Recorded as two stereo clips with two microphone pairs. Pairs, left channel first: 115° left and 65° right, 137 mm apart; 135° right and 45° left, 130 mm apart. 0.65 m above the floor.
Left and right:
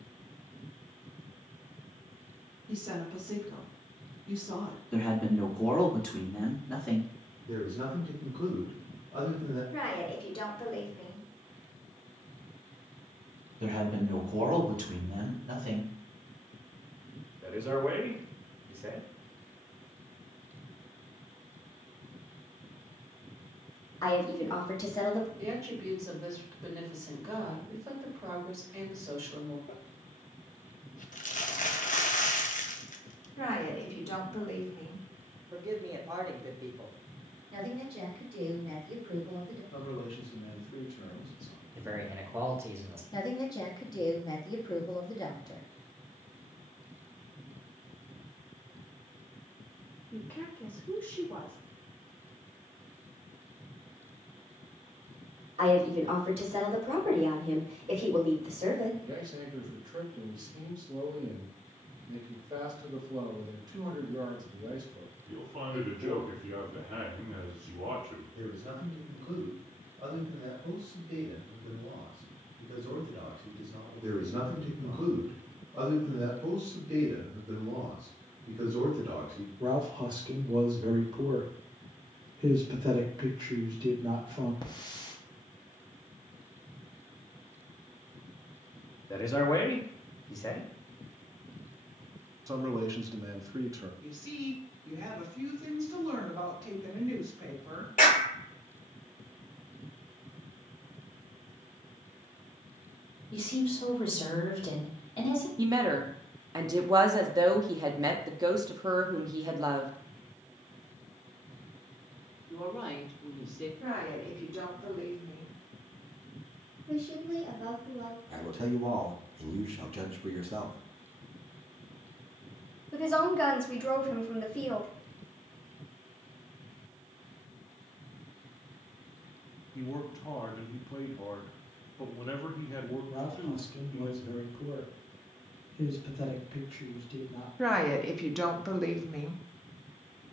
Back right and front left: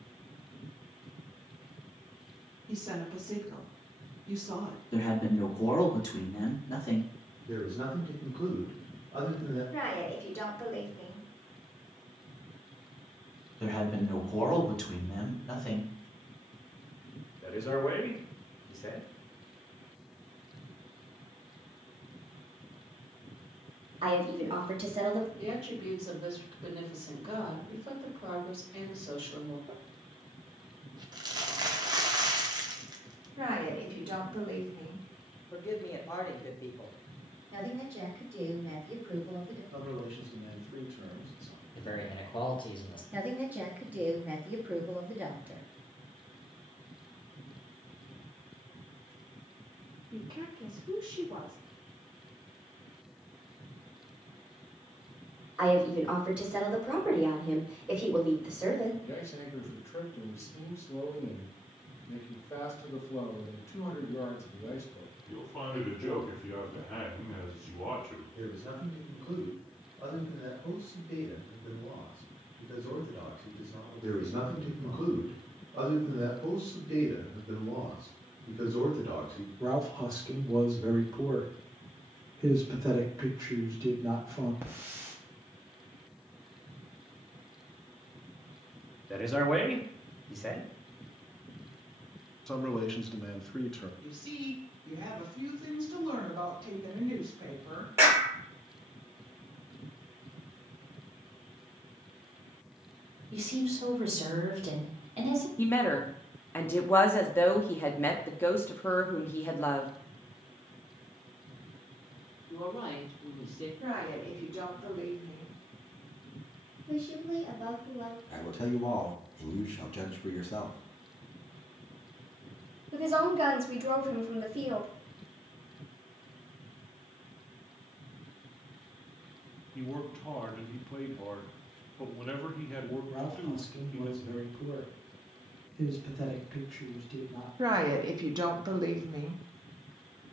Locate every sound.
2.7 s a woman speaking: 15° right, 1.8 m
4.9 s a man speaking: 175° right, 1.4 m
7.5 s a man speaking: 20° right, 2 m
9.7 s a woman speaking: 155° left, 1.4 m
13.6 s a man speaking: 45° right, 1.6 m
17.4 s a man speaking: 130° right, 0.9 m
24.0 s a woman speaking: 60° left, 1.1 m
25.4 s a woman speaking: straight ahead, 1.9 m
29.7 s crumpling: 100° left, 0.5 m
33.4 s a woman speaking: 90° left, 1.5 m
35.5 s a man speaking: 95° right, 0.6 m
37.5 s a woman speaking: 20° right, 2 m
39.7 s a man speaking: 85° left, 1.1 m
41.7 s a man speaking: 130° right, 0.7 m
43.1 s a woman speaking: 110° left, 0.8 m
50.1 s a woman speaking: 50° left, 1.3 m
55.6 s a woman speaking: 30° right, 2 m
59.0 s a man speaking: 90° right, 1.0 m
65.3 s a man speaking: 45° right, 2 m
68.3 s a man speaking: 30° right, 2 m
74.0 s a man speaking: 5° right, 1.9 m
79.6 s a man speaking: 10° right, 1.8 m
84.6 s a hiss: 105° left, 0.7 m
89.1 s a man speaking: 130° left, 0.6 m
92.5 s a man speaking: 45° right, 0.5 m
94.0 s a woman speaking: 5° right, 1.7 m
98.0 s a clap: 115° left, 1.6 m
103.3 s a woman speaking: 75° left, 1.3 m
105.6 s a woman speaking: 80° right, 0.5 m
112.5 s a woman speaking: 175° left, 1.3 m
113.8 s a woman speaking: 5° left, 2 m
116.9 s a woman speaking: 5° right, 2.0 m
118.3 s a man speaking: 100° right, 0.9 m
122.9 s a woman speaking: 40° left, 0.9 m
129.7 s a man speaking: 145° left, 0.7 m
133.1 s a man speaking: 135° left, 1.8 m
137.6 s a woman speaking: 30° left, 0.6 m